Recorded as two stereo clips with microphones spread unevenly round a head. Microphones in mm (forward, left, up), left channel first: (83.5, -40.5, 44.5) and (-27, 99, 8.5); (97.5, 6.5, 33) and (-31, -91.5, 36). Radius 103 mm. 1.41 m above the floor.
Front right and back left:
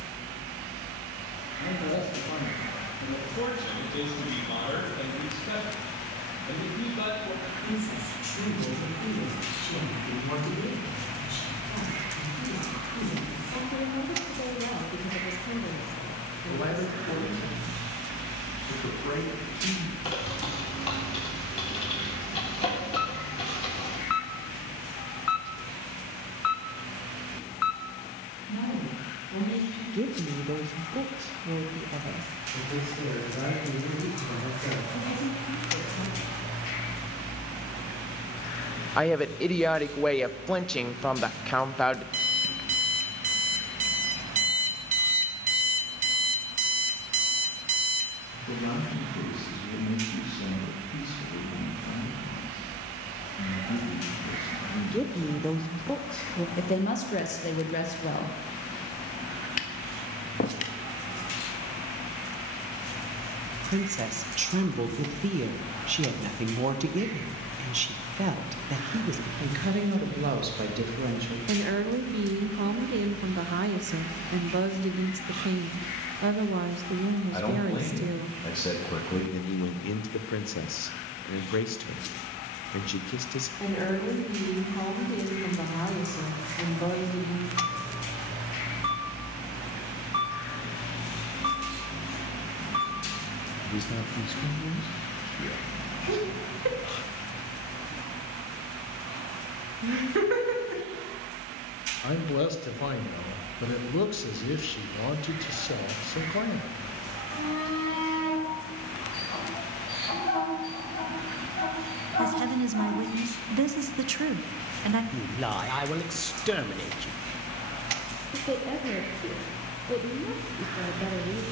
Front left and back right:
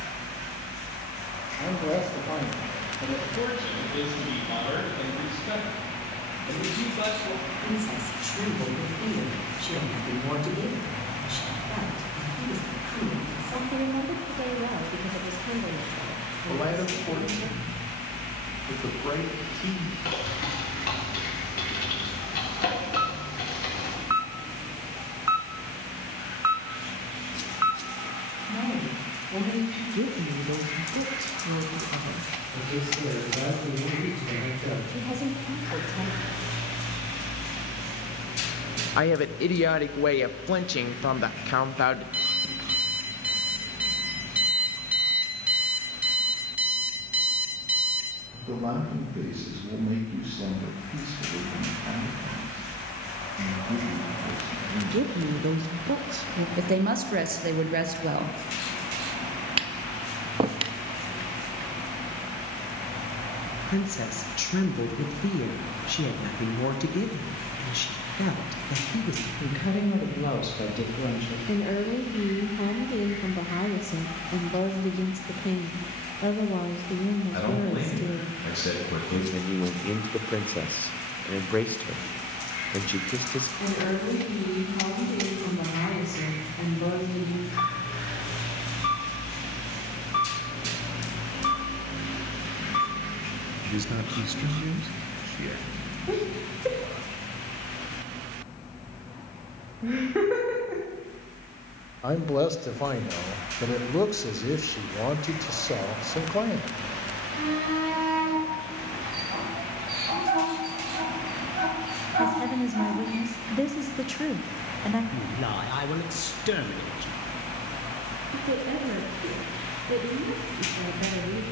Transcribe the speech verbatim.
I'm blessed to find it. And the fortune is to be honored and respected. And we do but what Princess trembled with fear. She had nothing more to give him. She felt and he was hungry. But he remembered her very well because of his hungriness. The land of fortune. With the bright key. No, only if you give me those books will be ever. But this is I believe it hasn't happened. I have an idiotic way of flinching from the confounded. The laughing faces will make you slumber peacefully on the counterparts. And the hungry person dreams. Give me those books. If they must rest, they would rest well. Princess trembled with fear. She had nothing more to give him, and she felt that he was the cutting of the blouse by differential. And early he homed in from the hyacinth and buzzed against the pane. Otherwise, the room was very still. I said quickly. Then he went in to the princess and embraced her. Then she kissed his. And early he homed in from the hyacinth and buzzed against. Is that Easter news? Yeah. I'm blessed if I know, but it looks as if she wanted to sell some clam. As heaven is my witness, this is the truth, and I... You lie, I will exterminate you. If they ever appear, it must be for a better reason.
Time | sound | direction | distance
1.6 | a man speaking | 40° right | 1.9 m
3.4 | a man speaking | 5° right | 3 m
7.4 | a woman speaking | 55° right | 4.5 m
13.7 | a woman speaking | 100° right | 1.3 m
16.5 | a man speaking | 30° right | 3 m
20.1 | a bird | 5° left | 3.5 m
23.0 | a camera shutter | 70° right | 0.8 m
28.5 | a woman speaking | 60° right | 4 m
29.9 | a woman speaking | 170° right | 1.1 m
32.5 | a man speaking | 105° right | 5.5 m
34.9 | a woman speaking | 75° right | 1.6 m
39.0 | a woman speaking | 30° left | 0.5 m
42.1 | an alarm clock | 145° left | 0.8 m
48.3 | a man speaking | 85° right | 2.5 m
54.9 | a woman speaking | 140° right | 0.9 m
56.6 | a woman speaking | 110° right | 1.2 m
59.6 | tapping | 90° right | 0.5 m
63.5 | a woman speaking | 80° left | 1.2 m
69.4 | a woman speaking | 90° left | 1.9 m
71.5 | a woman speaking | 100° left | 1.1 m
77.3 | a man speaking | 15° left | 2 m
79.3 | a man speaking | 45° right | 0.8 m
83.6 | a woman speaking | 20° left | 4.5 m
87.6 | a camera shutter | 65° left | 3 m
93.7 | a man speaking | 115° right | 0.8 m
96.1 | laughter | 135° left | 2.5 m
102.0 | a man speaking | 35° right | 1.1 m
107.3 | a shout | 115° right | 7.5 m
112.2 | a woman speaking | 125° left | 0.7 m
115.1 | a man speaking | 40° left | 0.9 m
118.3 | a woman speaking | 145° right | 1.4 m